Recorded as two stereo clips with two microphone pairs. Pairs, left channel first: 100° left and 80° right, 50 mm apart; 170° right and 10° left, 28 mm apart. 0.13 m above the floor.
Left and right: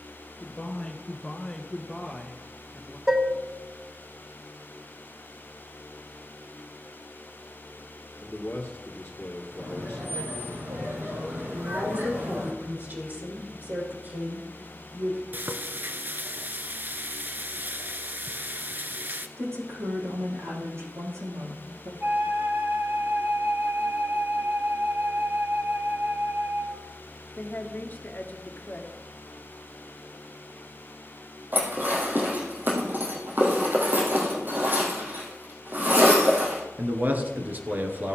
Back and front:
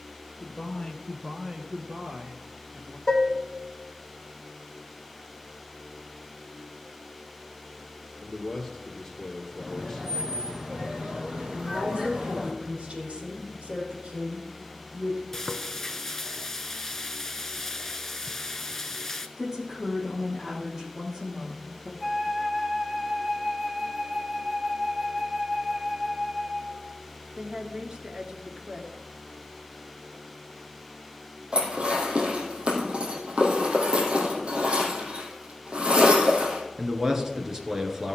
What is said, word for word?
Goodbye, goodbye, goodbye. The West for display of flowers. Now is your home, Prince Jason, observed the king. You... This occurred on an average once a month. They had reached the edge of the cliff. In the west, the display of flowers.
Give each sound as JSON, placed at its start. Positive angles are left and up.
{"t": 0.4, "sound": "a man speaking", "azimuth_deg": 160, "distance_m": 1.5}
{"t": 3.1, "sound": "dishes clattering", "azimuth_deg": -150, "distance_m": 1.1}
{"t": 8.2, "sound": "a man speaking", "azimuth_deg": 115, "distance_m": 1.5}
{"t": 9.5, "sound": "laughter", "azimuth_deg": -50, "distance_m": 5.5}
{"t": 11.5, "sound": "a woman speaking", "azimuth_deg": -30, "distance_m": 5.5}
{"t": 15.3, "sound": "frying", "azimuth_deg": -95, "distance_m": 0.8}
{"t": 19.4, "sound": "a woman speaking", "azimuth_deg": -55, "distance_m": 5.0}
{"t": 22.0, "sound": "a flute", "azimuth_deg": -65, "distance_m": 2.0}
{"t": 27.4, "sound": "a woman speaking", "azimuth_deg": 65, "distance_m": 1.5}
{"t": 31.5, "sound": "dishes clattering", "azimuth_deg": -35, "distance_m": 3.5}
{"t": 36.8, "sound": "a man speaking", "azimuth_deg": -50, "distance_m": 1.9}